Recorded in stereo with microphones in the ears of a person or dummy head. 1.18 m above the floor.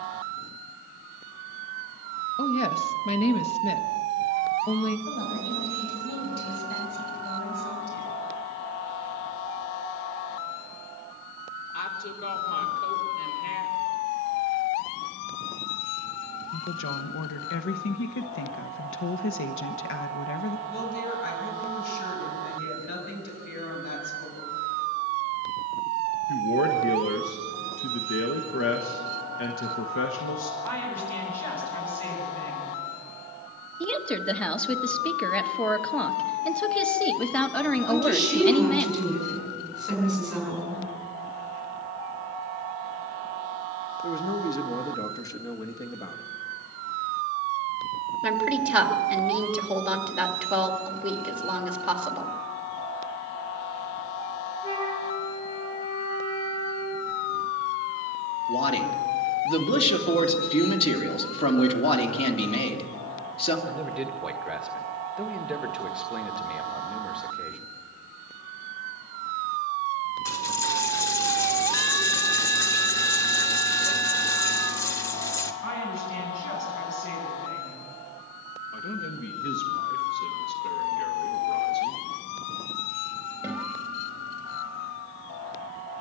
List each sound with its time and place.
2.4 s a woman speaking: 35° left (ahead or behind), 1.0 m
5.1 s a woman speaking: 60° left (ahead or behind), 7 m
11.7 s a woman speaking: 55° left (ahead or behind), 3 m
16.5 s a woman speaking: 70° left (ahead or behind), 1.0 m
20.7 s a woman speaking: 55° left (ahead or behind), 6 m
26.3 s a man speaking: 65° left (ahead or behind), 1.2 m
30.6 s a woman speaking: 15° left (ahead or behind), 8 m
33.8 s a woman speaking: 5° left (ahead or behind), 1.2 m
37.9 s a woman speaking: 5° right (ahead or behind), 5.5 m
44.0 s a man speaking: 20° left (ahead or behind), 1.3 m
48.2 s a woman speaking: 5° right (ahead or behind), 1.8 m
54.6 s a flute: 25° left (ahead or behind), 8.5 m
58.5 s a man speaking: 35° left (ahead or behind), 2 m
63.7 s a man speaking: centre (ahead or behind), 1.1 m
70.2 s a dropped coin: 20° left (ahead or behind), 1.2 m
75.6 s a woman speaking: 70° left (ahead or behind), 8 m
78.7 s a man speaking: 55° left (ahead or behind), 1.8 m
83.4 s a guitar: 15° right (ahead or behind), 4 m